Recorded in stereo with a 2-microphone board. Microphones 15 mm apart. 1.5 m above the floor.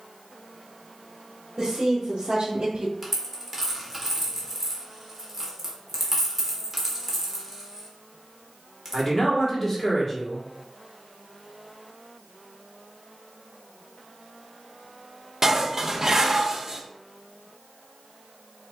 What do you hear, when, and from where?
1.6 s a woman speaking: 70° right (ahead or behind), 1.5 m; by 2.9 s 55° right (ahead or behind), 0.7 m
3.0 s a dropped coin: 15° right (ahead or behind), 1.2 m
8.9 s a man speaking: 20° left (ahead or behind), 1.8 m
15.4 s dishes clattering: 30° right (ahead or behind), 0.7 m